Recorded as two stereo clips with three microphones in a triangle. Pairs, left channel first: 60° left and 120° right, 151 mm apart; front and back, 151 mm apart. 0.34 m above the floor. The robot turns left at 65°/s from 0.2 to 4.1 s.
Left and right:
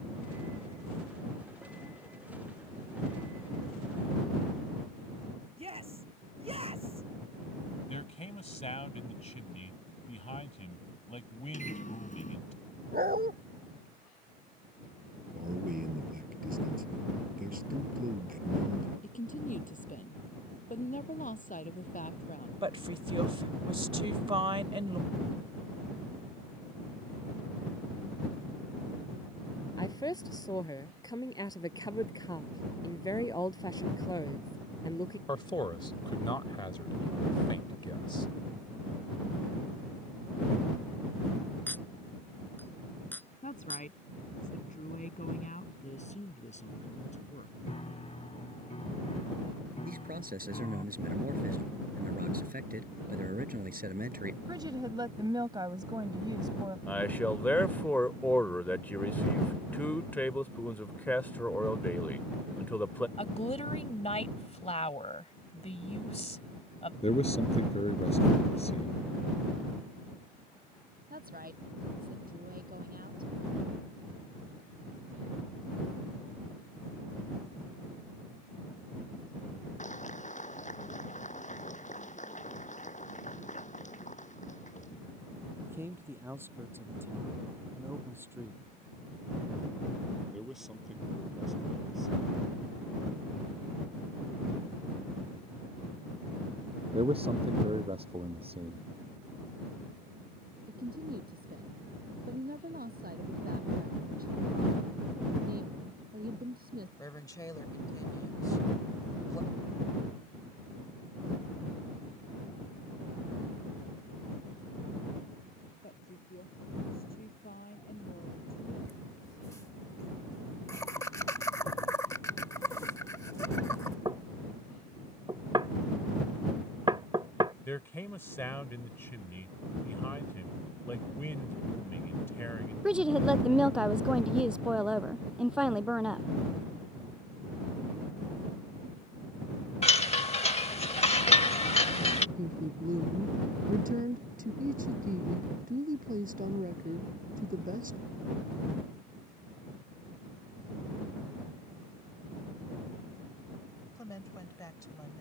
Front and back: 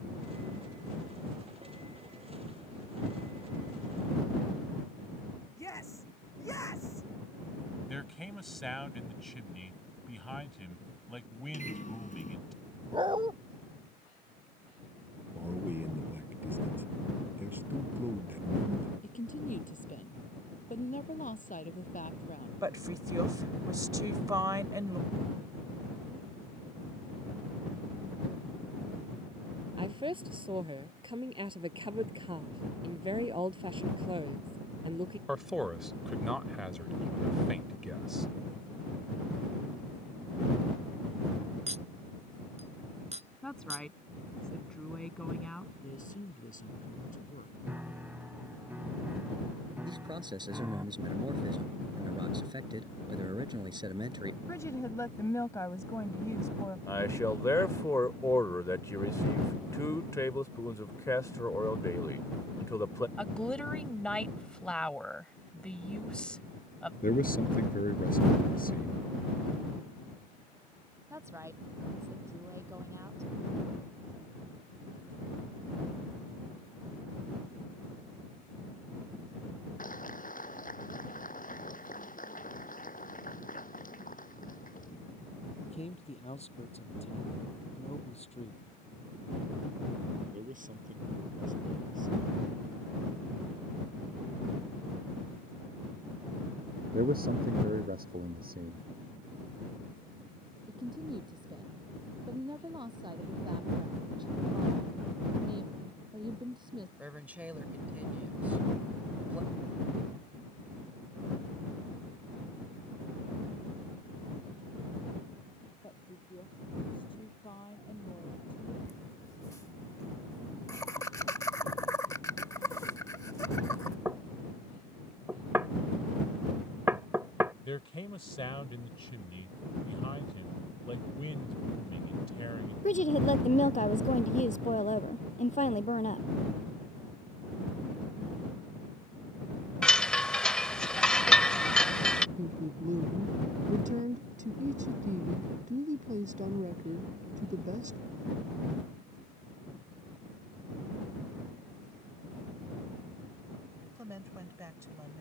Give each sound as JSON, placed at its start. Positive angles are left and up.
{"t": 5.6, "sound": "a shout", "azimuth_deg": -70}
{"t": 7.9, "sound": "a man speaking", "azimuth_deg": 90}
{"t": 11.5, "sound": "a microwave", "azimuth_deg": 30}
{"t": 12.9, "sound": "a dog barking", "azimuth_deg": -125}
{"t": 15.3, "sound": "a man speaking", "azimuth_deg": -105}
{"t": 19.0, "sound": "a woman speaking", "azimuth_deg": 30}
{"t": 22.6, "sound": "a woman speaking", "azimuth_deg": -130}
{"t": 29.8, "sound": "a woman speaking", "azimuth_deg": 125}
{"t": 35.3, "sound": "a man speaking", "azimuth_deg": 95}
{"t": 41.7, "sound": "a clink", "azimuth_deg": 135}
{"t": 43.4, "sound": "a woman speaking", "azimuth_deg": 85}
{"t": 45.8, "sound": "a man speaking", "azimuth_deg": 25}
{"t": 47.7, "sound": "a piano", "azimuth_deg": 100}
{"t": 49.9, "sound": "a man speaking", "azimuth_deg": -120}
{"t": 54.5, "sound": "a woman speaking", "azimuth_deg": -65}
{"t": 56.9, "sound": "a man speaking", "azimuth_deg": 5}
{"t": 63.2, "sound": "a woman speaking", "azimuth_deg": 80}
{"t": 67.0, "sound": "a man speaking", "azimuth_deg": 15}
{"t": 71.1, "sound": "a woman speaking", "azimuth_deg": -110}
{"t": 79.8, "sound": "a clap", "azimuth_deg": 25}
{"t": 85.6, "sound": "a man speaking", "azimuth_deg": -45}
{"t": 90.3, "sound": "a man speaking", "azimuth_deg": 155}
{"t": 96.9, "sound": "a man speaking", "azimuth_deg": -170}
{"t": 100.7, "sound": "a woman speaking", "azimuth_deg": -120}
{"t": 107.0, "sound": "a woman speaking", "azimuth_deg": 105}
{"t": 115.8, "sound": "a woman speaking", "azimuth_deg": 55}
{"t": 118.8, "sound": "laughter", "azimuth_deg": 30}
{"t": 124.0, "sound": "knocking", "azimuth_deg": -120}
{"t": 127.7, "sound": "a man speaking", "azimuth_deg": -5}
{"t": 132.8, "sound": "a woman speaking", "azimuth_deg": -35}
{"t": 139.8, "sound": "a chime", "azimuth_deg": 85}
{"t": 142.4, "sound": "a woman speaking", "azimuth_deg": -145}
{"t": 153.9, "sound": "a woman speaking", "azimuth_deg": 115}